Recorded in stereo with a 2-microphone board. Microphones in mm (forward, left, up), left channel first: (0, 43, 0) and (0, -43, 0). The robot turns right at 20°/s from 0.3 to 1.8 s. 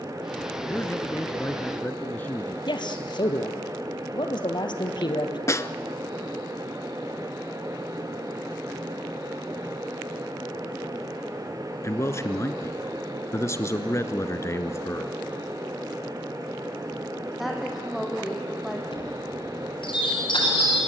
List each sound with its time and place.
0.7 s a man speaking: 20° left (ahead or behind), 1.1 m
2.7 s a man speaking: 65° left (ahead or behind), 2.5 m
5.5 s a snare drum: 35° left (ahead or behind), 0.8 m
11.8 s a man speaking: 35° left (ahead or behind), 1.5 m
17.4 s a woman speaking: centre (ahead or behind), 4 m
18.9 s a chime: 75° left (ahead or behind), 8.5 m